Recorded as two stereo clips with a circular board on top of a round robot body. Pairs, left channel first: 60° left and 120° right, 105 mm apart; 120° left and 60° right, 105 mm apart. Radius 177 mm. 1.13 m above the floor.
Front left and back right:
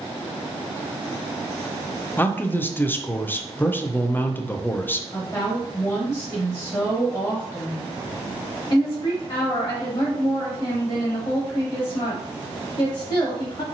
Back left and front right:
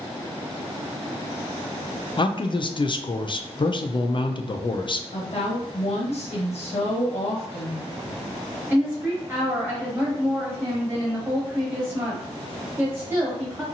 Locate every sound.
2.2 s a man speaking: 125° left, 0.5 m
5.1 s a woman speaking: 130° left, 1.0 m
8.7 s a woman speaking: 15° left, 1.0 m